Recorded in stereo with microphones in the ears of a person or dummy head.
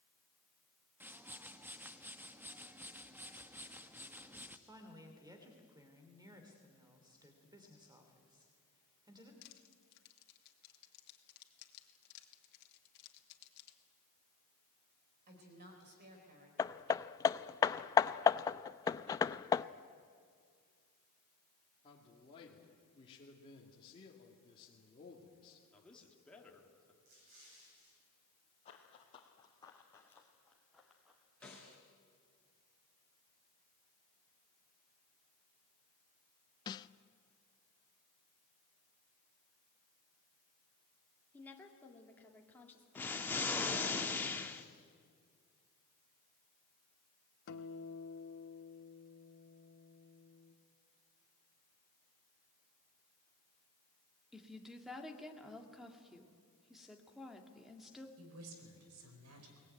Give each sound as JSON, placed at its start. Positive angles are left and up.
{"t": 1.0, "sound": "a whoosh", "side_deg": -10, "distance_m": 0.8}
{"t": 4.7, "sound": "a woman speaking", "side_deg": -20, "distance_m": 3.0}
{"t": 9.4, "sound": "crushing", "side_deg": 60, "distance_m": 2.5}
{"t": 15.3, "sound": "a woman speaking", "side_deg": -45, "distance_m": 4.0}
{"t": 16.6, "sound": "hammering", "side_deg": 15, "distance_m": 0.5}
{"t": 21.8, "sound": "a man speaking", "side_deg": 25, "distance_m": 2.5}
{"t": 25.7, "sound": "a man speaking", "side_deg": 10, "distance_m": 3.0}
{"t": 27.1, "sound": "an explosion", "side_deg": -60, "distance_m": 7.5}
{"t": 28.6, "sound": "running footsteps", "side_deg": 35, "distance_m": 3.0}
{"t": 31.4, "sound": "a snare drum", "side_deg": 10, "distance_m": 3.5}
{"t": 36.7, "sound": "a snare drum", "side_deg": 25, "distance_m": 0.6}
{"t": 41.3, "sound": "a woman speaking", "side_deg": 10, "distance_m": 2.5}
{"t": 43.0, "sound": "an explosion", "side_deg": 10, "distance_m": 1.0}
{"t": 47.5, "sound": "a guitar", "side_deg": 60, "distance_m": 1.5}
{"t": 54.3, "sound": "a woman speaking", "side_deg": 0, "distance_m": 2.0}
{"t": 58.2, "sound": "a woman speaking", "side_deg": -80, "distance_m": 4.5}